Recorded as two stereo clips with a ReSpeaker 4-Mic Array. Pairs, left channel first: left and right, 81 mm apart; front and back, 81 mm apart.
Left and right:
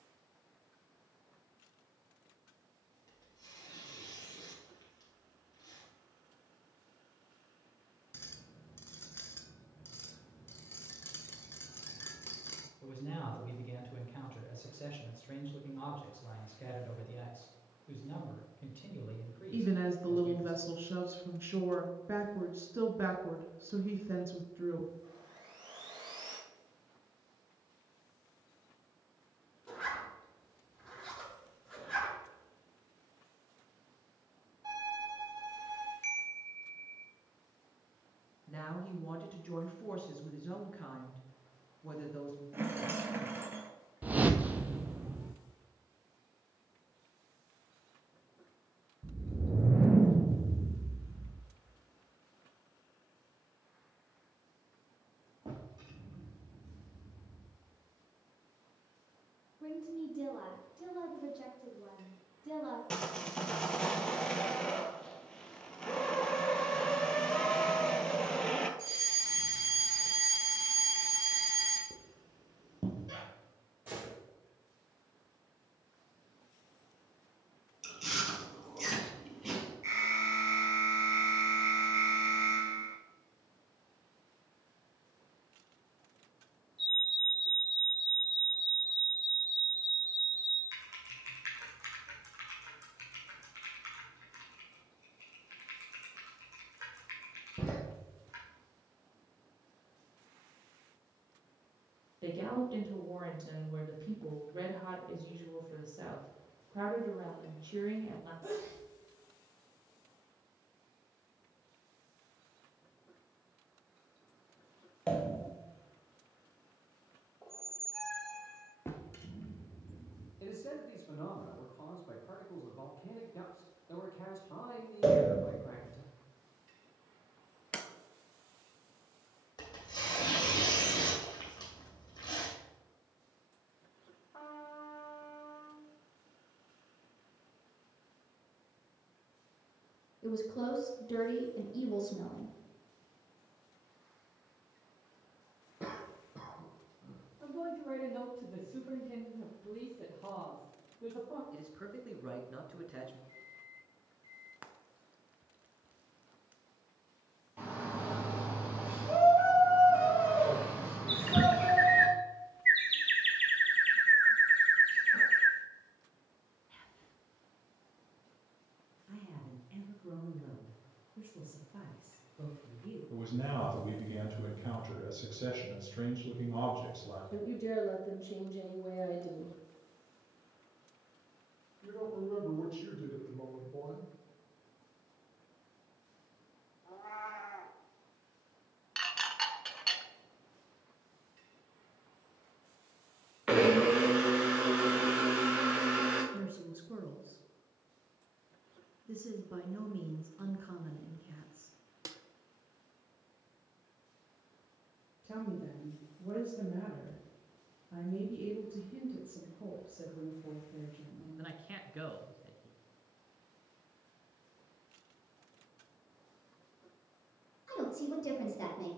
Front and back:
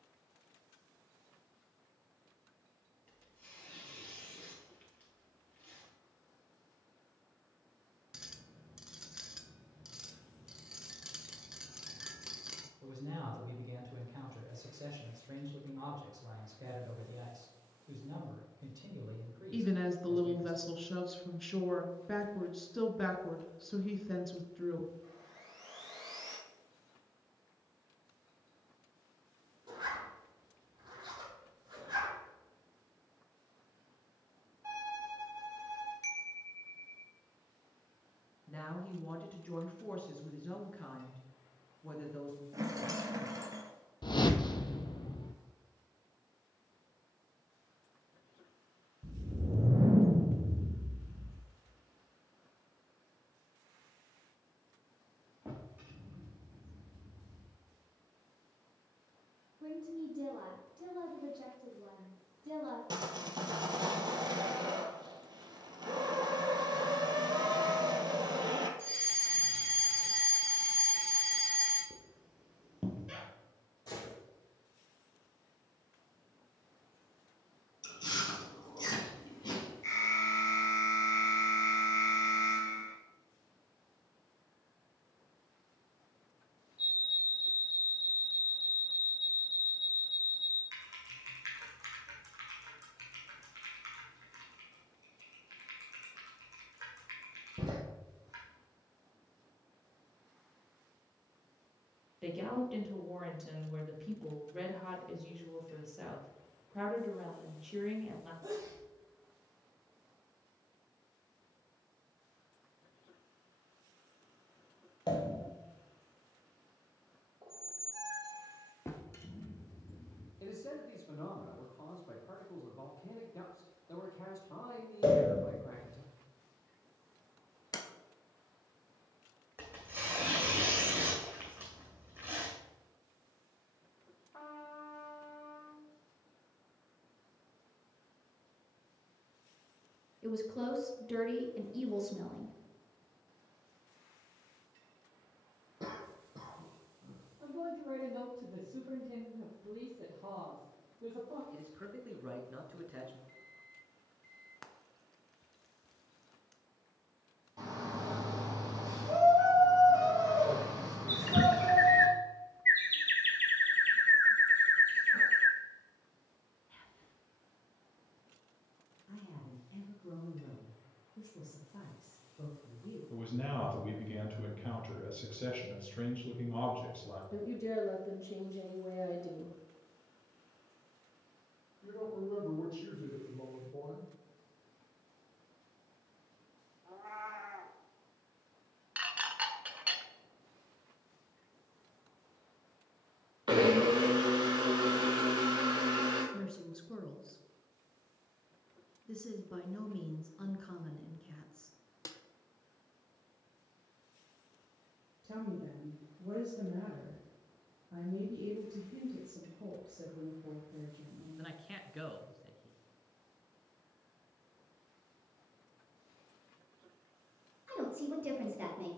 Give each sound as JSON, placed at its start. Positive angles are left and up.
{"t": 3.1, "sound": "tearing paper", "azimuth_deg": 65, "distance_m": 2.5}
{"t": 8.1, "sound": "a clink", "azimuth_deg": 105, "distance_m": 0.7}
{"t": 12.8, "sound": "a man speaking", "azimuth_deg": 155, "distance_m": 3.0}
{"t": 19.5, "sound": "a woman speaking", "azimuth_deg": -85, "distance_m": 1.4}
{"t": 25.0, "sound": "sawing", "azimuth_deg": -90, "distance_m": 4.5}
{"t": 29.7, "sound": "a zipper", "azimuth_deg": 175, "distance_m": 4.0}
{"t": 34.6, "sound": "a violin", "azimuth_deg": -125, "distance_m": 2.5}
{"t": 36.0, "sound": "a chime", "azimuth_deg": 35, "distance_m": 1.0}
{"t": 38.5, "sound": "a woman speaking", "azimuth_deg": 40, "distance_m": 1.6}
{"t": 42.5, "sound": "a rattle", "azimuth_deg": -150, "distance_m": 1.2}
{"t": 44.0, "sound": "a whoosh", "azimuth_deg": -20, "distance_m": 0.7}
{"t": 49.0, "sound": "a whoosh", "azimuth_deg": -165, "distance_m": 0.7}
{"t": 55.5, "sound": "a drawer", "azimuth_deg": -115, "distance_m": 3.0}
{"t": 59.6, "sound": "a woman speaking", "azimuth_deg": -170, "distance_m": 4.5}
{"t": 62.9, "sound": "sawing", "azimuth_deg": 170, "distance_m": 1.1}
{"t": 68.8, "sound": "a fire alarm", "azimuth_deg": -60, "distance_m": 4.5}
{"t": 71.9, "sound": "a squeak", "azimuth_deg": -105, "distance_m": 2.0}
{"t": 73.9, "sound": "a gunshot", "azimuth_deg": -25, "distance_m": 4.0}
{"t": 77.8, "sound": "chewing", "azimuth_deg": -5, "distance_m": 2.5}
{"t": 79.8, "sound": "an alarm", "azimuth_deg": -45, "distance_m": 2.5}
{"t": 86.8, "sound": "a fire alarm", "azimuth_deg": 150, "distance_m": 2.0}
{"t": 90.7, "sound": "typing on a keyboard", "azimuth_deg": -135, "distance_m": 3.5}
{"t": 97.6, "sound": "a door slam", "azimuth_deg": 160, "distance_m": 2.0}
{"t": 102.2, "sound": "a woman speaking", "azimuth_deg": -95, "distance_m": 3.0}
{"t": 108.4, "sound": "a sneeze", "azimuth_deg": -140, "distance_m": 3.5}
{"t": 115.1, "sound": "a pop", "azimuth_deg": 15, "distance_m": 1.4}
{"t": 117.4, "sound": "a squeak", "azimuth_deg": 175, "distance_m": 0.6}
{"t": 118.8, "sound": "a drawer", "azimuth_deg": 45, "distance_m": 1.2}
{"t": 120.4, "sound": "a man speaking", "azimuth_deg": 40, "distance_m": 3.0}
{"t": 125.0, "sound": "a pop", "azimuth_deg": -10, "distance_m": 3.0}
{"t": 127.7, "sound": "a sliding door", "azimuth_deg": 20, "distance_m": 0.9}
{"t": 129.6, "sound": "tearing paper", "azimuth_deg": 115, "distance_m": 2.5}
{"t": 134.3, "sound": "a trumpet", "azimuth_deg": 50, "distance_m": 2.5}
{"t": 140.2, "sound": "a woman speaking", "azimuth_deg": 95, "distance_m": 2.5}
{"t": 145.8, "sound": "a cough", "azimuth_deg": -155, "distance_m": 4.5}
{"t": 147.4, "sound": "a man speaking", "azimuth_deg": -175, "distance_m": 3.5}
{"t": 151.5, "sound": "a man speaking", "azimuth_deg": -145, "distance_m": 1.7}
{"t": 153.3, "sound": "a microwave", "azimuth_deg": -80, "distance_m": 2.5}
{"t": 154.6, "sound": "frying", "azimuth_deg": -75, "distance_m": 0.8}
{"t": 157.6, "sound": "a shout", "azimuth_deg": -155, "distance_m": 2.5}
{"t": 161.1, "sound": "a bird", "azimuth_deg": 35, "distance_m": 1.0}
{"t": 166.7, "sound": "whispering", "azimuth_deg": 40, "distance_m": 1.2}
{"t": 169.1, "sound": "a woman speaking", "azimuth_deg": -25, "distance_m": 2.5}
{"t": 173.1, "sound": "a man speaking", "azimuth_deg": -70, "distance_m": 3.0}
{"t": 177.3, "sound": "a woman speaking", "azimuth_deg": 45, "distance_m": 2.5}
{"t": 181.8, "sound": "a woman speaking", "azimuth_deg": -15, "distance_m": 4.0}
{"t": 186.8, "sound": "a cat meowing", "azimuth_deg": 130, "distance_m": 1.9}
{"t": 189.0, "sound": "dishes clattering", "azimuth_deg": 160, "distance_m": 0.8}
{"t": 193.5, "sound": "a blender", "azimuth_deg": -165, "distance_m": 2.5}
{"t": 196.3, "sound": "a woman speaking", "azimuth_deg": -70, "distance_m": 1.3}
{"t": 202.1, "sound": "a snare drum", "azimuth_deg": -45, "distance_m": 0.7}
{"t": 205.2, "sound": "a woman speaking", "azimuth_deg": -155, "distance_m": 3.0}
{"t": 211.4, "sound": "a man speaking", "azimuth_deg": -95, "distance_m": 1.1}
{"t": 217.7, "sound": "a woman speaking", "azimuth_deg": 120, "distance_m": 2.5}